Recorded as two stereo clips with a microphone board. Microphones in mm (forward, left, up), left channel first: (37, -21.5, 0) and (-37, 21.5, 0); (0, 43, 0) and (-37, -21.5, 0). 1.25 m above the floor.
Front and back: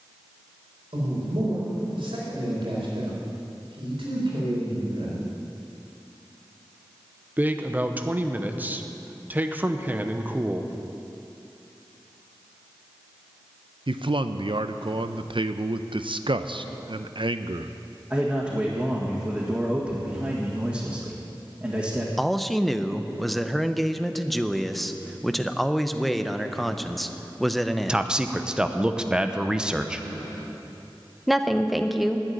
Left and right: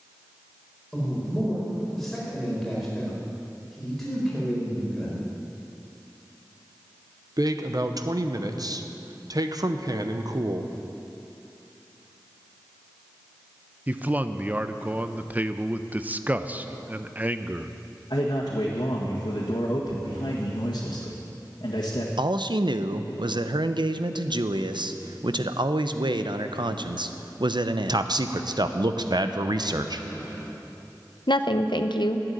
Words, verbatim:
More second-hand cash cow. He too came to be fed. Bake about twenty minutes. Take from pan and cool. He flung the article on the table with disgust and anger. I had not to wait long before the door opened behind me noiselessly, and I said... All she knew was that her engagement to Julius, which had always weighed on her conscience, was at an end. Top secret stuff looks bad for research. Nothing, thank you.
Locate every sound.
0.9 s a man speaking: 145° left, 4.5 m
7.4 s a man speaking: 145° right, 0.8 m
13.9 s a man speaking: 170° left, 0.6 m
18.1 s a man speaking: 80° left, 1.7 m
22.2 s a man speaking: 120° right, 0.7 m
27.9 s a man speaking: 130° right, 0.7 m
31.3 s a woman speaking: 60° left, 0.8 m